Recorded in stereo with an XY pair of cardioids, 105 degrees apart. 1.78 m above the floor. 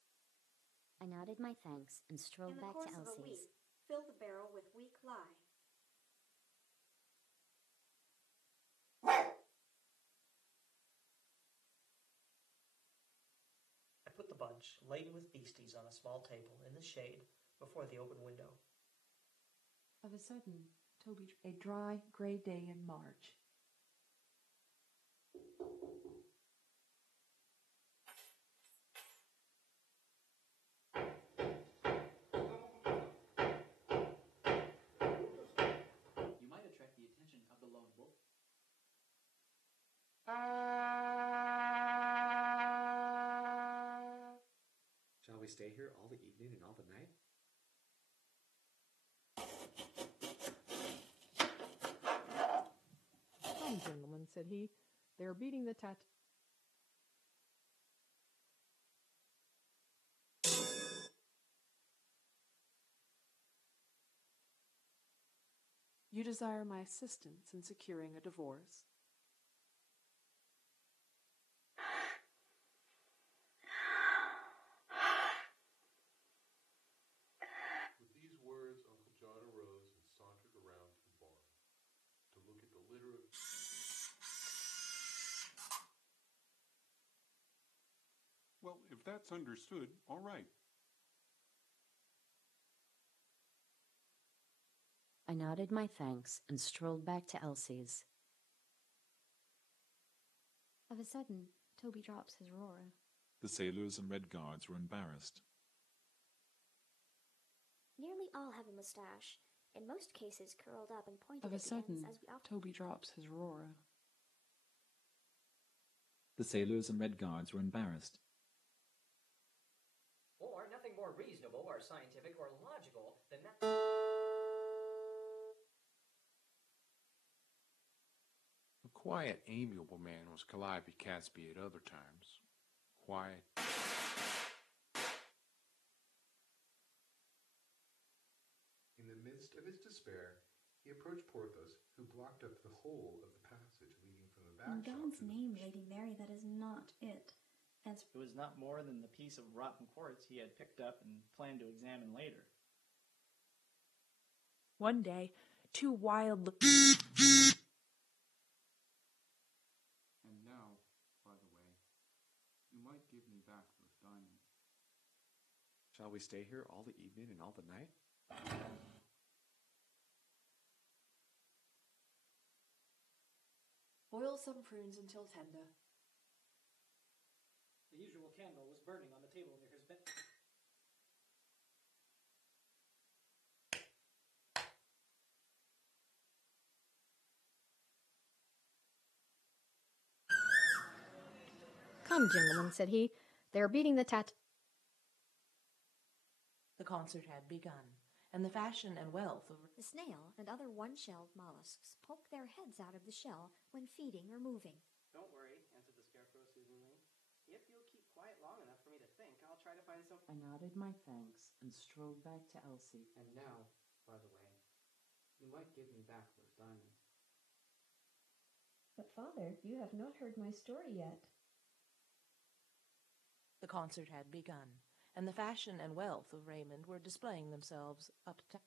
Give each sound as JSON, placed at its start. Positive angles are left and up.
{"t": 1.0, "sound": "a woman speaking", "azimuth_deg": -60, "distance_m": 1.0}
{"t": 2.5, "sound": "a woman speaking", "azimuth_deg": -70, "distance_m": 6.5}
{"t": 9.0, "sound": "a dog barking", "azimuth_deg": -60, "distance_m": 5.0}
{"t": 14.1, "sound": "a man speaking", "azimuth_deg": -55, "distance_m": 5.0}
{"t": 20.0, "sound": "a woman speaking", "azimuth_deg": -70, "distance_m": 3.5}
{"t": 21.4, "sound": "a woman speaking", "azimuth_deg": -40, "distance_m": 1.4}
{"t": 25.3, "sound": "knocking", "azimuth_deg": -65, "distance_m": 4.5}
{"t": 28.1, "sound": "keys jangling", "azimuth_deg": -70, "distance_m": 4.5}
{"t": 30.9, "sound": "hammering", "azimuth_deg": -60, "distance_m": 5.0}
{"t": 36.4, "sound": "a man speaking", "azimuth_deg": -65, "distance_m": 4.5}
{"t": 40.3, "sound": "a trumpet", "azimuth_deg": -40, "distance_m": 3.0}
{"t": 45.2, "sound": "a man speaking", "azimuth_deg": -45, "distance_m": 4.5}
{"t": 49.4, "sound": "chopping", "azimuth_deg": -45, "distance_m": 1.3}
{"t": 53.5, "sound": "a woman speaking", "azimuth_deg": 15, "distance_m": 0.5}
{"t": 60.4, "sound": "a chime", "azimuth_deg": -30, "distance_m": 1.0}
{"t": 66.1, "sound": "a woman speaking", "azimuth_deg": 25, "distance_m": 1.1}
{"t": 71.8, "sound": "breathing", "azimuth_deg": -25, "distance_m": 1.7}
{"t": 78.0, "sound": "a man speaking", "azimuth_deg": -65, "distance_m": 7.0}
{"t": 83.3, "sound": "a camera shutter", "azimuth_deg": -65, "distance_m": 2.5}
{"t": 88.6, "sound": "a man speaking", "azimuth_deg": 50, "distance_m": 1.1}
{"t": 95.3, "sound": "a woman speaking", "azimuth_deg": -35, "distance_m": 0.7}
{"t": 100.9, "sound": "a woman speaking", "azimuth_deg": 45, "distance_m": 1.0}
{"t": 103.4, "sound": "a man speaking", "azimuth_deg": -10, "distance_m": 0.7}
{"t": 108.0, "sound": "a woman speaking", "azimuth_deg": -10, "distance_m": 1.5}
{"t": 111.4, "sound": "a woman speaking", "azimuth_deg": 20, "distance_m": 1.0}
{"t": 116.4, "sound": "a man speaking", "azimuth_deg": 25, "distance_m": 0.7}
{"t": 120.4, "sound": "a man speaking", "azimuth_deg": -60, "distance_m": 6.5}
{"t": 123.6, "sound": "a guitar", "azimuth_deg": -40, "distance_m": 2.5}
{"t": 128.8, "sound": "a man speaking", "azimuth_deg": 65, "distance_m": 0.9}
{"t": 133.6, "sound": "a gunshot", "azimuth_deg": 10, "distance_m": 0.9}
{"t": 139.0, "sound": "a man speaking", "azimuth_deg": -65, "distance_m": 7.0}
{"t": 144.7, "sound": "a woman speaking", "azimuth_deg": -60, "distance_m": 3.0}
{"t": 148.1, "sound": "a man speaking", "azimuth_deg": -70, "distance_m": 2.5}
{"t": 154.8, "sound": "a woman speaking", "azimuth_deg": 55, "distance_m": 0.7}
{"t": 156.6, "sound": "a phone buzzing", "azimuth_deg": -5, "distance_m": 0.6}
{"t": 160.2, "sound": "a man speaking", "azimuth_deg": -45, "distance_m": 4.0}
{"t": 165.9, "sound": "a man speaking", "azimuth_deg": 50, "distance_m": 1.0}
{"t": 168.3, "sound": "a thud", "azimuth_deg": -45, "distance_m": 4.0}
{"t": 174.1, "sound": "a woman speaking", "azimuth_deg": -50, "distance_m": 3.0}
{"t": 177.9, "sound": "a man speaking", "azimuth_deg": -60, "distance_m": 4.0}
{"t": 180.1, "sound": "a clink", "azimuth_deg": -60, "distance_m": 3.0}
{"t": 183.7, "sound": "a clap", "azimuth_deg": -40, "distance_m": 3.5}
{"t": 190.3, "sound": "a bird", "azimuth_deg": 0, "distance_m": 0.7}
{"t": 192.1, "sound": "a woman speaking", "azimuth_deg": 30, "distance_m": 0.5}
{"t": 196.8, "sound": "a woman speaking", "azimuth_deg": -70, "distance_m": 2.0}
{"t": 199.8, "sound": "a woman speaking", "azimuth_deg": 50, "distance_m": 0.9}
{"t": 205.1, "sound": "a man speaking", "azimuth_deg": -65, "distance_m": 5.5}
{"t": 210.3, "sound": "a woman speaking", "azimuth_deg": -50, "distance_m": 2.0}
{"t": 213.2, "sound": "a man speaking", "azimuth_deg": -60, "distance_m": 6.0}
{"t": 219.0, "sound": "a woman speaking", "azimuth_deg": -35, "distance_m": 2.5}
{"t": 223.6, "sound": "a woman speaking", "azimuth_deg": -50, "distance_m": 0.9}